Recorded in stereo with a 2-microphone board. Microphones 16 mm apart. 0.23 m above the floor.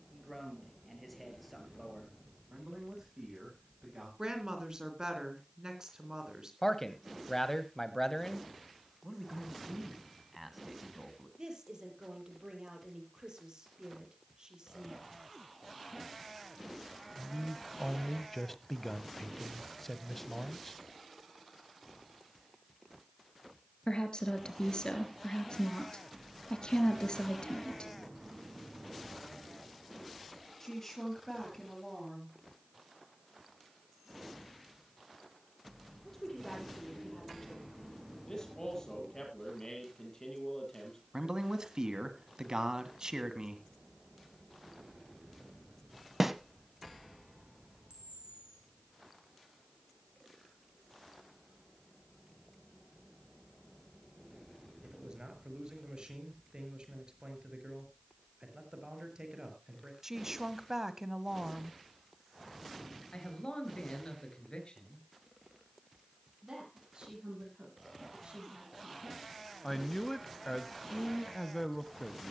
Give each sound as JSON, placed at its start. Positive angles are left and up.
{"t": 0.1, "sound": "a man speaking", "side_deg": -5, "distance_m": 5.0}
{"t": 2.5, "sound": "a man speaking", "side_deg": -20, "distance_m": 10.0}
{"t": 4.2, "sound": "a woman speaking", "side_deg": -40, "distance_m": 3.0}
{"t": 6.6, "sound": "a man speaking", "side_deg": 15, "distance_m": 1.0}
{"t": 9.0, "sound": "a man speaking", "side_deg": -5, "distance_m": 1.8}
{"t": 11.4, "sound": "a woman speaking", "side_deg": -55, "distance_m": 5.5}
{"t": 17.2, "sound": "a man speaking", "side_deg": 15, "distance_m": 1.0}
{"t": 23.9, "sound": "a woman speaking", "side_deg": 50, "distance_m": 3.5}
{"t": 30.6, "sound": "a woman speaking", "side_deg": 15, "distance_m": 5.5}
{"t": 36.0, "sound": "a woman speaking", "side_deg": 25, "distance_m": 6.5}
{"t": 38.3, "sound": "a man speaking", "side_deg": 40, "distance_m": 7.5}
{"t": 41.1, "sound": "a man speaking", "side_deg": -50, "distance_m": 1.8}
{"t": 46.2, "sound": "a snare drum", "side_deg": -25, "distance_m": 1.2}
{"t": 47.9, "sound": "a camera shutter", "side_deg": -60, "distance_m": 6.5}
{"t": 54.8, "sound": "a man speaking", "side_deg": -50, "distance_m": 5.0}
{"t": 60.0, "sound": "a woman speaking", "side_deg": -30, "distance_m": 1.1}
{"t": 63.1, "sound": "a man speaking", "side_deg": 65, "distance_m": 4.5}
{"t": 66.4, "sound": "a woman speaking", "side_deg": -50, "distance_m": 9.5}
{"t": 69.6, "sound": "a man speaking", "side_deg": 15, "distance_m": 1.0}